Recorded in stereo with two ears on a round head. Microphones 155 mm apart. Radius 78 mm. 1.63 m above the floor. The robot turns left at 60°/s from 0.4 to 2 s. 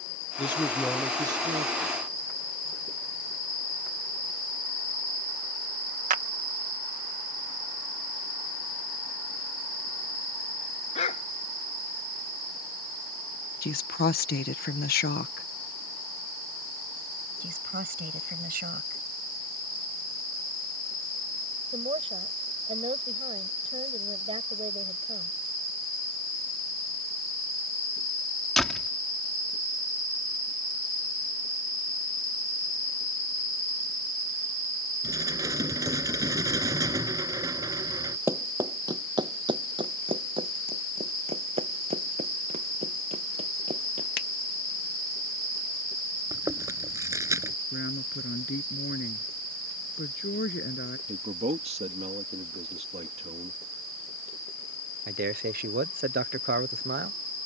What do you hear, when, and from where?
0.4 s a man speaking: 30° left; by 2.0 s 65° right
6.1 s a clap: 45° right (ahead or behind)
10.9 s a dog barking: 35° left (ahead or behind)
13.6 s a woman speaking: 60° left (ahead or behind)
17.4 s a woman speaking: 55° right (ahead or behind)
21.7 s a woman speaking: 30° right (ahead or behind)
28.6 s a door slam: centre (ahead or behind)
35.0 s dishes clattering: 20° right (ahead or behind)
38.3 s running footsteps: 15° right (ahead or behind); by 44.1 s 40° right (ahead or behind)
44.2 s a finger snap: 60° left (ahead or behind)
46.3 s chewing: 20° right (ahead or behind)
47.7 s a woman speaking: 55° left (ahead or behind)
51.1 s a man speaking: 35° right (ahead or behind)
55.1 s a man speaking: 55° right (ahead or behind)